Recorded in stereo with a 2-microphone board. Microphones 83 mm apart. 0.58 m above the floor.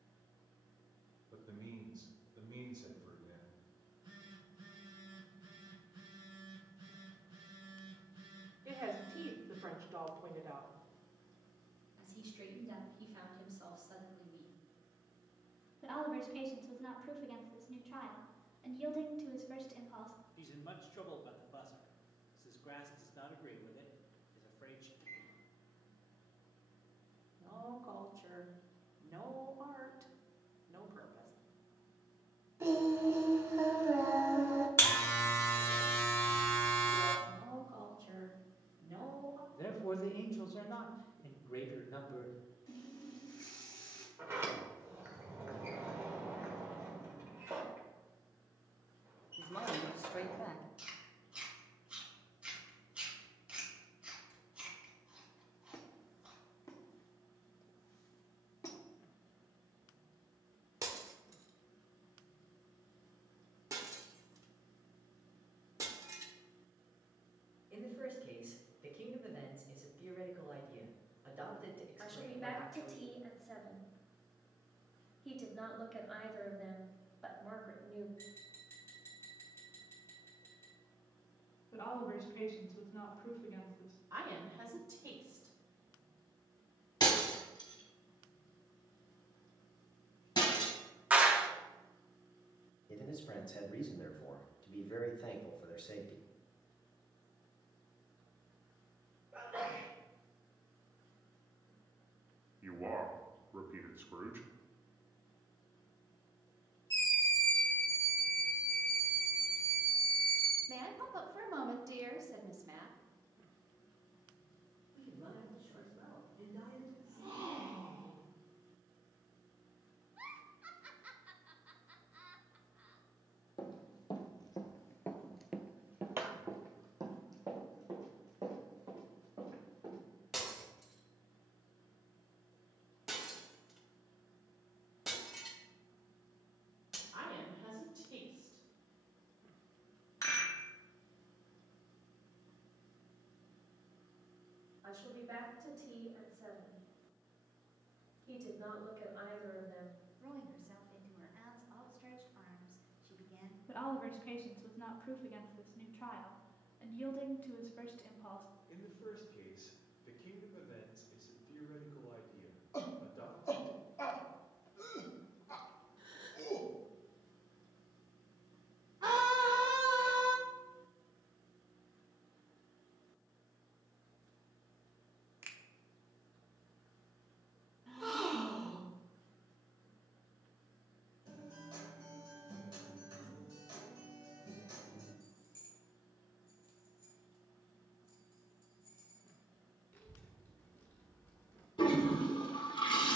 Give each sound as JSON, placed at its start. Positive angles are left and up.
{"t": 1.3, "sound": "a man speaking", "side_deg": -60, "distance_m": 2.0}
{"t": 3.8, "sound": "a phone buzzing", "side_deg": -80, "distance_m": 1.3}
{"t": 8.7, "sound": "a woman speaking", "side_deg": -40, "distance_m": 1.2}
{"t": 12.0, "sound": "a woman speaking", "side_deg": -55, "distance_m": 2.5}
{"t": 15.8, "sound": "a woman speaking", "side_deg": 0, "distance_m": 1.2}
{"t": 20.4, "sound": "a man speaking", "side_deg": 45, "distance_m": 0.9}
{"t": 25.0, "sound": "a microwave", "side_deg": 40, "distance_m": 1.1}
{"t": 27.4, "sound": "a woman speaking", "side_deg": -40, "distance_m": 1.0}
{"t": 32.6, "sound": "singing", "side_deg": -35, "distance_m": 1.0}
{"t": 34.8, "sound": "a buzzer", "side_deg": 30, "distance_m": 0.8}
{"t": 37.3, "sound": "a woman speaking", "side_deg": -65, "distance_m": 3.0}
{"t": 39.5, "sound": "a man speaking", "side_deg": 45, "distance_m": 1.0}
{"t": 42.7, "sound": "a running tap", "side_deg": 60, "distance_m": 1.5}
{"t": 44.2, "sound": "a sliding door", "side_deg": -35, "distance_m": 1.3}
{"t": 49.4, "sound": "a man speaking", "side_deg": 20, "distance_m": 0.7}
{"t": 50.8, "sound": "chewing", "side_deg": -15, "distance_m": 1.8}
{"t": 55.7, "sound": "a squeak", "side_deg": 45, "distance_m": 1.0}
{"t": 60.8, "sound": "breaking glass", "side_deg": -40, "distance_m": 0.7}
{"t": 67.7, "sound": "a man speaking", "side_deg": -25, "distance_m": 2.0}
{"t": 72.0, "sound": "a woman speaking", "side_deg": 0, "distance_m": 1.1}
{"t": 78.2, "sound": "tapping", "side_deg": 30, "distance_m": 1.8}
{"t": 81.7, "sound": "a woman speaking", "side_deg": 45, "distance_m": 1.7}
{"t": 84.1, "sound": "a woman speaking", "side_deg": -45, "distance_m": 2.0}
{"t": 87.0, "sound": "breaking glass", "side_deg": 65, "distance_m": 1.6}
{"t": 91.1, "sound": "a clap", "side_deg": -20, "distance_m": 0.7}
{"t": 92.9, "sound": "a man speaking", "side_deg": 65, "distance_m": 1.4}
{"t": 99.3, "sound": "a sneeze", "side_deg": -30, "distance_m": 2.5}
{"t": 102.6, "sound": "a man speaking", "side_deg": -25, "distance_m": 0.8}
{"t": 106.9, "sound": "a scream", "side_deg": 45, "distance_m": 1.2}
{"t": 110.7, "sound": "a woman speaking", "side_deg": -40, "distance_m": 1.0}
{"t": 114.9, "sound": "a man speaking", "side_deg": -55, "distance_m": 2.5}
{"t": 117.0, "sound": "a gasp", "side_deg": -70, "distance_m": 3.0}
{"t": 120.2, "sound": "a giggle", "side_deg": -20, "distance_m": 0.6}
{"t": 123.6, "sound": "running footsteps", "side_deg": 65, "distance_m": 1.3}
{"t": 130.3, "sound": "breaking glass", "side_deg": -5, "distance_m": 1.6}
{"t": 137.1, "sound": "a woman speaking", "side_deg": -65, "distance_m": 1.6}
{"t": 140.2, "sound": "a rattle", "side_deg": 40, "distance_m": 1.4}
{"t": 144.8, "sound": "a woman speaking", "side_deg": -55, "distance_m": 3.0}
{"t": 150.2, "sound": "a woman speaking", "side_deg": -20, "distance_m": 1.0}
{"t": 153.7, "sound": "a woman speaking", "side_deg": 20, "distance_m": 0.6}
{"t": 158.7, "sound": "a man speaking", "side_deg": 60, "distance_m": 1.5}
{"t": 162.7, "sound": "a shout", "side_deg": 35, "distance_m": 0.9}
{"t": 166.0, "sound": "a gasp", "side_deg": -80, "distance_m": 0.8}
{"t": 169.0, "sound": "a scream", "side_deg": -60, "distance_m": 1.2}
{"t": 175.4, "sound": "a finger snap", "side_deg": -30, "distance_m": 0.6}
{"t": 177.9, "sound": "a gasp", "side_deg": 0, "distance_m": 0.7}
{"t": 181.2, "sound": "a guitar", "side_deg": -70, "distance_m": 2.5}
{"t": 185.2, "sound": "keys jangling", "side_deg": -65, "distance_m": 1.7}
{"t": 189.9, "sound": "a child speaking", "side_deg": 25, "distance_m": 1.1}
{"t": 191.8, "sound": "a toilet flushing", "side_deg": 70, "distance_m": 0.7}